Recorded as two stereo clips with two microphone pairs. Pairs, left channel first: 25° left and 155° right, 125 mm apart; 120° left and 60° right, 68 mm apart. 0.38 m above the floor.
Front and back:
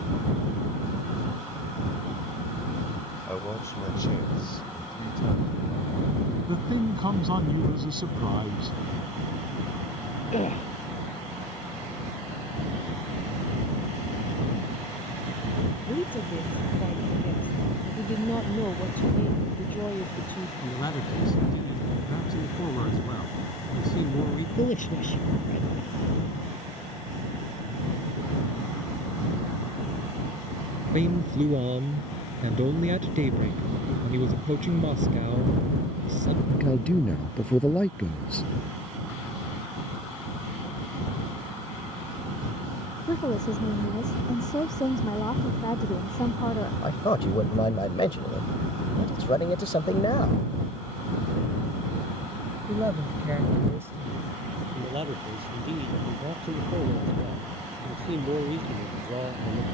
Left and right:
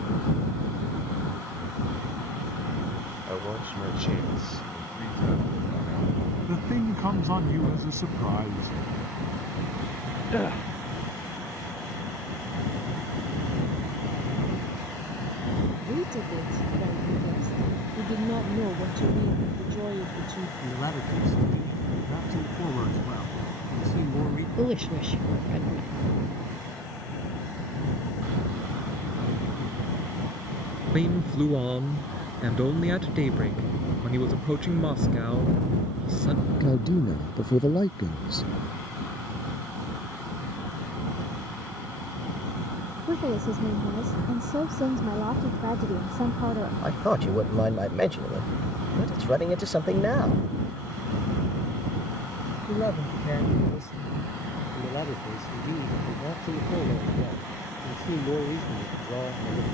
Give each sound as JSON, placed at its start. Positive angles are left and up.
{"t": 3.2, "sound": "a man speaking", "azimuth_deg": -50}
{"t": 6.5, "sound": "a man speaking", "azimuth_deg": -105}
{"t": 10.3, "sound": "a gasp", "azimuth_deg": 50}
{"t": 15.8, "sound": "a woman speaking", "azimuth_deg": -50}
{"t": 20.6, "sound": "a man speaking", "azimuth_deg": 80}
{"t": 24.6, "sound": "a woman speaking", "azimuth_deg": 20}
{"t": 30.9, "sound": "a man speaking", "azimuth_deg": -140}
{"t": 36.5, "sound": "a man speaking", "azimuth_deg": 105}
{"t": 43.1, "sound": "a woman speaking", "azimuth_deg": -35}
{"t": 46.8, "sound": "a man speaking", "azimuth_deg": 30}
{"t": 52.7, "sound": "a man speaking", "azimuth_deg": 140}
{"t": 54.7, "sound": "a man speaking", "azimuth_deg": 165}